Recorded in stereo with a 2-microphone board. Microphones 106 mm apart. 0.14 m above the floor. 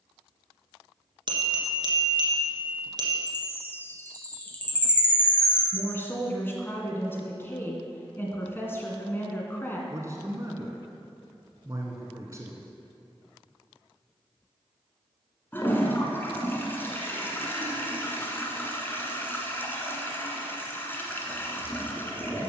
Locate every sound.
1.3 s a bell: 50° right (ahead or behind), 1.8 m
3.3 s a chime: 20° left (ahead or behind), 2 m
5.7 s a woman speaking: 20° left (ahead or behind), 1.7 m
9.9 s a man speaking: 30° right (ahead or behind), 1.4 m
15.5 s a toilet flushing: 20° left (ahead or behind), 1.7 m